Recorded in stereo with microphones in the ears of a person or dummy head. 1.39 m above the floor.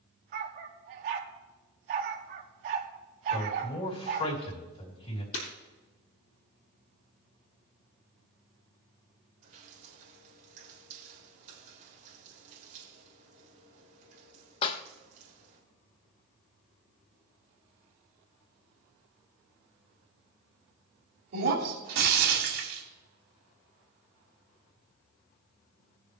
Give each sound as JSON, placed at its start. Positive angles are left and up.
{"t": 0.3, "sound": "a dog barking", "side_deg": -45, "distance_m": 1.0}
{"t": 3.3, "sound": "a man speaking", "side_deg": 35, "distance_m": 3.0}
{"t": 5.3, "sound": "breaking glass", "side_deg": 50, "distance_m": 4.5}
{"t": 9.4, "sound": "dripping", "side_deg": -45, "distance_m": 3.0}
{"t": 14.6, "sound": "a clap", "side_deg": 35, "distance_m": 0.8}
{"t": 21.3, "sound": "breaking glass", "side_deg": -55, "distance_m": 1.9}